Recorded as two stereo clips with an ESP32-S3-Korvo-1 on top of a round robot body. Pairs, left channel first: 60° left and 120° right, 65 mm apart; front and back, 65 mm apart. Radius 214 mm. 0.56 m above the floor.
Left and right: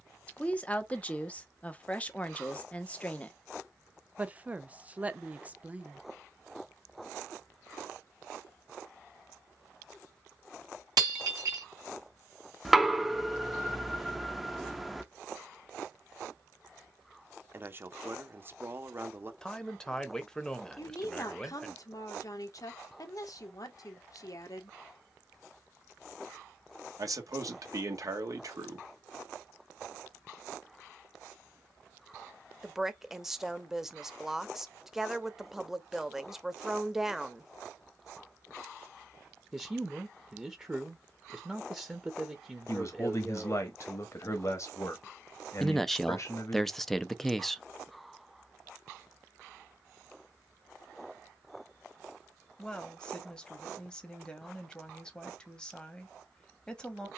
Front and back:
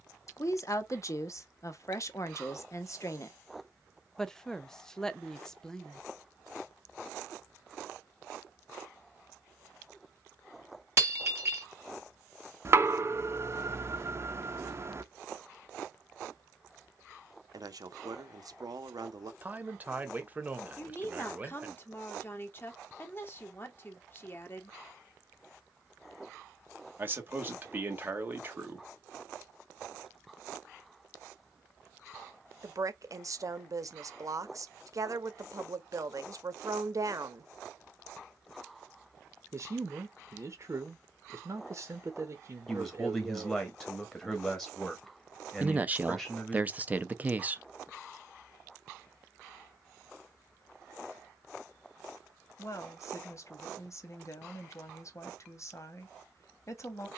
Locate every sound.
0.3 s a woman speaking: 5° right, 1.3 m
4.2 s a woman speaking: 75° right, 0.8 m
11.0 s breaking glass: 130° right, 2.5 m
12.7 s knocking: 150° left, 1.0 m
17.5 s a man speaking: 175° right, 1.2 m
19.4 s a man speaking: 130° left, 1.4 m
20.8 s a woman speaking: 50° left, 1.7 m
27.0 s a man speaking: 125° right, 1.6 m
32.6 s a woman speaking: 155° left, 1.1 m
39.5 s a man speaking: 170° left, 1.4 m
42.7 s a man speaking: 80° left, 1.5 m
45.6 s a man speaking: 140° left, 0.8 m
52.6 s a woman speaking: 15° right, 1.7 m